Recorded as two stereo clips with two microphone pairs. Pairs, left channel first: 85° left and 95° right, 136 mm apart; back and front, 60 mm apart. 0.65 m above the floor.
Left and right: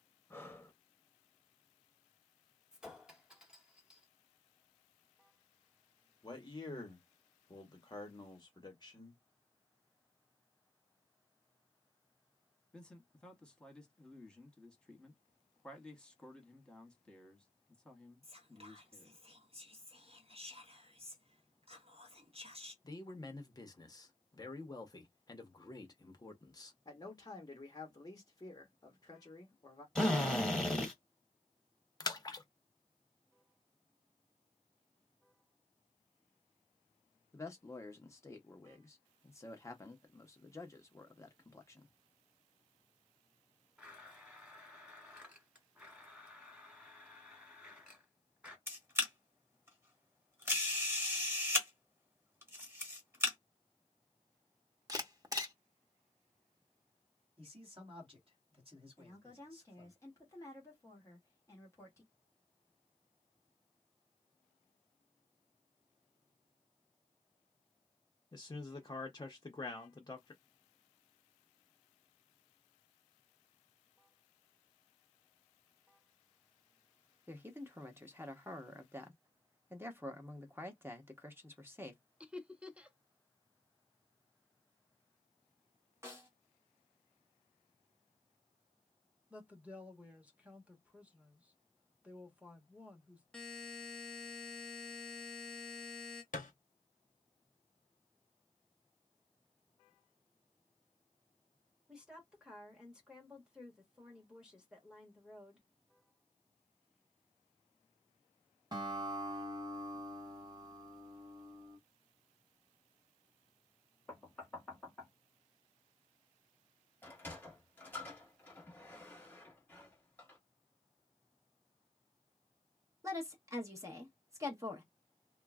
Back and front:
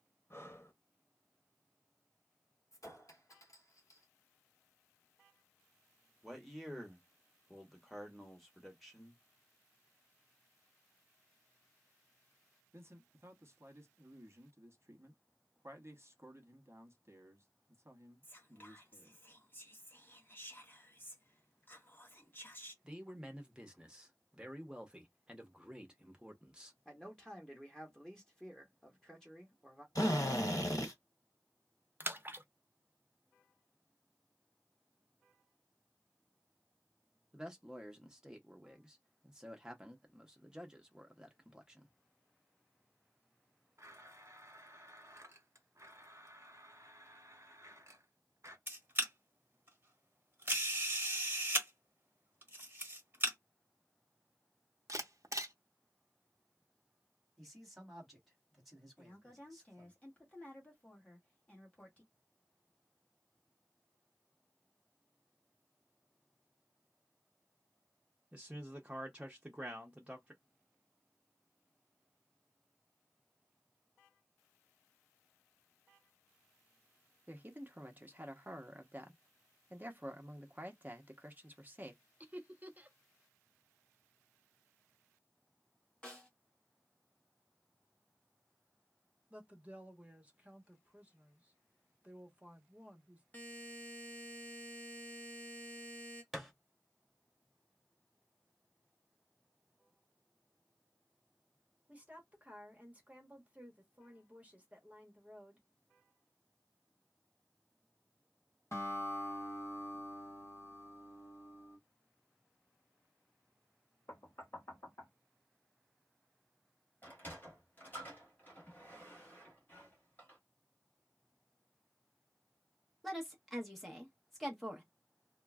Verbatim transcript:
What year hold the Cardinals' prediction? Vincent, without the slightest allusion to this treatment, quietly escorted him downstairs and saw him into his carriage. Sometimes the things you see in the shadows are more than just... They were men of business, very wealthy, and of great importance. At no time did we have the least fear of treachery or violence. The best lawyers in the state were Whigs, and so it happened that most of the judges were of that complexion. He sees some object that's in his way. Then I'll go downstairs and put the matter before her and report to... As soon as the car touched the ground, the doctor... Their heathen tormentors had a horror of death, and therefore among the quiet dead the Christians were safe. Let the Delawares count their prisoners. They will find one who's... We stopped the car and scrambled through the thorny bushes that lined the road. Let us, as you say, scud forth.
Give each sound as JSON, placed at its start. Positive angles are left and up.
{"t": 0.3, "sound": "breathing", "azimuth_deg": 150, "distance_m": 0.5}
{"t": 2.7, "sound": "a clink", "azimuth_deg": 180, "distance_m": 0.9}
{"t": 6.2, "sound": "a man speaking", "azimuth_deg": 95, "distance_m": 1.0}
{"t": 12.7, "sound": "a man speaking", "azimuth_deg": 5, "distance_m": 0.9}
{"t": 18.2, "sound": "whispering", "azimuth_deg": -130, "distance_m": 0.9}
{"t": 22.8, "sound": "a man speaking", "azimuth_deg": 70, "distance_m": 0.7}
{"t": 26.9, "sound": "a man speaking", "azimuth_deg": 110, "distance_m": 1.0}
{"t": 29.9, "sound": "a drill", "azimuth_deg": 170, "distance_m": 1.2}
{"t": 32.0, "sound": "a splash", "azimuth_deg": 40, "distance_m": 0.5}
{"t": 37.3, "sound": "a man speaking", "azimuth_deg": 70, "distance_m": 0.5}
{"t": 43.8, "sound": "a blender", "azimuth_deg": -15, "distance_m": 1.2}
{"t": 48.7, "sound": "a camera shutter", "azimuth_deg": -35, "distance_m": 1.3}
{"t": 54.9, "sound": "a camera shutter", "azimuth_deg": -30, "distance_m": 0.6}
{"t": 57.4, "sound": "a man speaking", "azimuth_deg": -90, "distance_m": 1.6}
{"t": 59.0, "sound": "a woman speaking", "azimuth_deg": 130, "distance_m": 1.3}
{"t": 68.3, "sound": "a man speaking", "azimuth_deg": 60, "distance_m": 0.6}
{"t": 77.3, "sound": "a man speaking", "azimuth_deg": -30, "distance_m": 0.7}
{"t": 82.2, "sound": "laughter", "azimuth_deg": -20, "distance_m": 0.5}
{"t": 86.0, "sound": "a snare drum", "azimuth_deg": -135, "distance_m": 1.1}
{"t": 89.3, "sound": "a woman speaking", "azimuth_deg": -30, "distance_m": 1.0}
{"t": 93.3, "sound": "a buzzer", "azimuth_deg": 160, "distance_m": 0.7}
{"t": 96.3, "sound": "a thud", "azimuth_deg": 95, "distance_m": 0.9}
{"t": 101.9, "sound": "a woman speaking", "azimuth_deg": -20, "distance_m": 1.0}
{"t": 108.7, "sound": "a guitar", "azimuth_deg": -150, "distance_m": 1.0}
{"t": 114.1, "sound": "knocking", "azimuth_deg": 160, "distance_m": 1.2}
{"t": 117.0, "sound": "a sliding door", "azimuth_deg": 150, "distance_m": 1.4}
{"t": 123.0, "sound": "a woman speaking", "azimuth_deg": -100, "distance_m": 0.7}